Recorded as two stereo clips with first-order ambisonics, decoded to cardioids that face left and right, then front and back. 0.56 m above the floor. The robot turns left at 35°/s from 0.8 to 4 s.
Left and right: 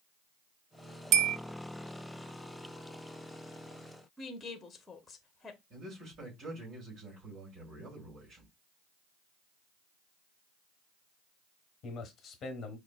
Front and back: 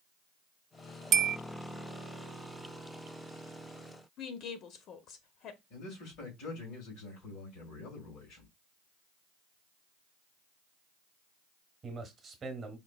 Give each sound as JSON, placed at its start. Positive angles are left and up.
{"t": 1.1, "sound": "a bell", "azimuth_deg": -125, "distance_m": 0.8}
{"t": 4.2, "sound": "a woman speaking", "azimuth_deg": 15, "distance_m": 0.8}
{"t": 5.7, "sound": "a man speaking", "azimuth_deg": -50, "distance_m": 3.5}
{"t": 11.8, "sound": "a man speaking", "azimuth_deg": 125, "distance_m": 1.3}